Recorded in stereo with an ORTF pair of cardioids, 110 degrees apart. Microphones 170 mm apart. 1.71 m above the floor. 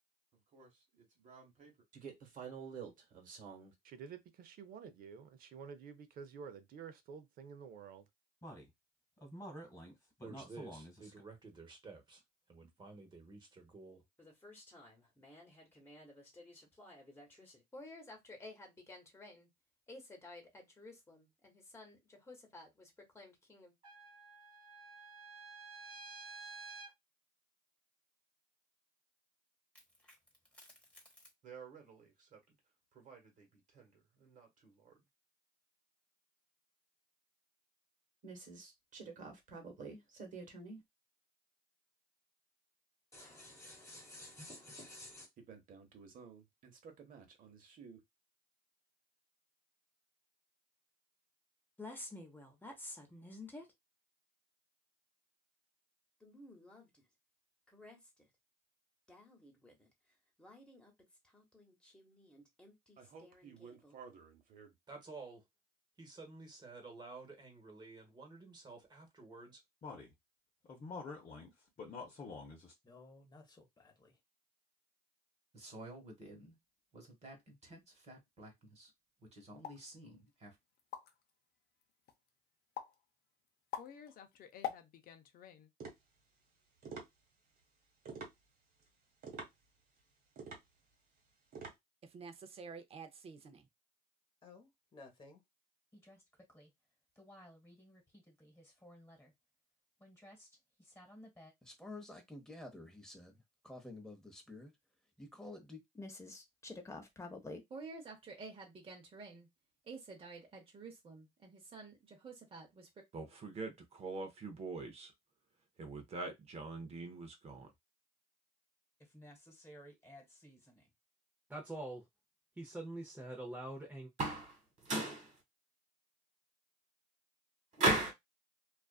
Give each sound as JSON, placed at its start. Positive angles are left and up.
{"t": 0.3, "sound": "a man speaking", "azimuth_deg": -50, "distance_m": 1.1}
{"t": 1.9, "sound": "a man speaking", "azimuth_deg": -55, "distance_m": 1.3}
{"t": 3.9, "sound": "a man speaking", "azimuth_deg": -60, "distance_m": 0.6}
{"t": 8.4, "sound": "a man speaking", "azimuth_deg": 15, "distance_m": 1.5}
{"t": 10.2, "sound": "a man speaking", "azimuth_deg": -25, "distance_m": 1.1}
{"t": 14.2, "sound": "a man speaking", "azimuth_deg": 10, "distance_m": 1.2}
{"t": 17.7, "sound": "a woman speaking", "azimuth_deg": 15, "distance_m": 1.2}
{"t": 23.8, "sound": "a trumpet", "azimuth_deg": -30, "distance_m": 1.1}
{"t": 29.8, "sound": "a crack", "azimuth_deg": 5, "distance_m": 1.0}
{"t": 31.4, "sound": "a man speaking", "azimuth_deg": -50, "distance_m": 1.3}
{"t": 38.2, "sound": "a woman speaking", "azimuth_deg": -50, "distance_m": 1.3}
{"t": 43.1, "sound": "scissors", "azimuth_deg": 20, "distance_m": 1.3}
{"t": 45.4, "sound": "a man speaking", "azimuth_deg": -55, "distance_m": 1.0}
{"t": 51.8, "sound": "a woman speaking", "azimuth_deg": 10, "distance_m": 1.0}
{"t": 56.2, "sound": "a woman speaking", "azimuth_deg": 5, "distance_m": 1.2}
{"t": 63.0, "sound": "a man speaking", "azimuth_deg": -55, "distance_m": 1.1}
{"t": 64.9, "sound": "a man speaking", "azimuth_deg": -25, "distance_m": 1.2}
{"t": 69.8, "sound": "a man speaking", "azimuth_deg": 40, "distance_m": 0.8}
{"t": 72.8, "sound": "a man speaking", "azimuth_deg": 25, "distance_m": 0.9}
{"t": 75.5, "sound": "a man speaking", "azimuth_deg": -40, "distance_m": 1.4}
{"t": 79.6, "sound": "a pop", "azimuth_deg": 70, "distance_m": 0.6}
{"t": 83.8, "sound": "a woman speaking", "azimuth_deg": 60, "distance_m": 0.6}
{"t": 85.8, "sound": "tapping", "azimuth_deg": -65, "distance_m": 1.3}
{"t": 92.0, "sound": "a woman speaking", "azimuth_deg": -35, "distance_m": 0.6}
{"t": 94.4, "sound": "a man speaking", "azimuth_deg": 30, "distance_m": 1.1}
{"t": 95.9, "sound": "a woman speaking", "azimuth_deg": 15, "distance_m": 1.5}
{"t": 101.6, "sound": "a man speaking", "azimuth_deg": 5, "distance_m": 0.8}
{"t": 106.0, "sound": "a woman speaking", "azimuth_deg": 15, "distance_m": 0.9}
{"t": 107.7, "sound": "a woman speaking", "azimuth_deg": -35, "distance_m": 0.9}
{"t": 113.1, "sound": "a man speaking", "azimuth_deg": -35, "distance_m": 0.6}
{"t": 119.0, "sound": "a woman speaking", "azimuth_deg": 15, "distance_m": 1.5}
{"t": 121.5, "sound": "a man speaking", "azimuth_deg": -10, "distance_m": 0.7}
{"t": 124.2, "sound": "a door slam", "azimuth_deg": -45, "distance_m": 1.5}